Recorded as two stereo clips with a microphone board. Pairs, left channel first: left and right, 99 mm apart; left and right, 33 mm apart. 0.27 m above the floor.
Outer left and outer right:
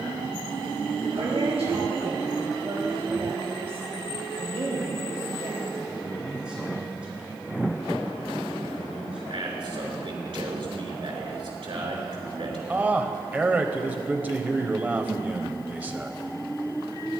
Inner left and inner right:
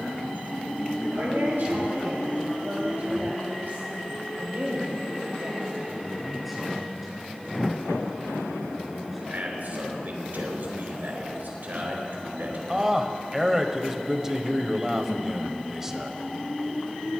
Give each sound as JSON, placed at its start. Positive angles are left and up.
{"t": 1.0, "sound": "a woman speaking", "side_deg": -75, "distance_m": 5.5}
{"t": 5.9, "sound": "a man speaking", "side_deg": -10, "distance_m": 3.0}
{"t": 9.3, "sound": "a man speaking", "side_deg": -60, "distance_m": 4.0}
{"t": 12.7, "sound": "a man speaking", "side_deg": -15, "distance_m": 0.9}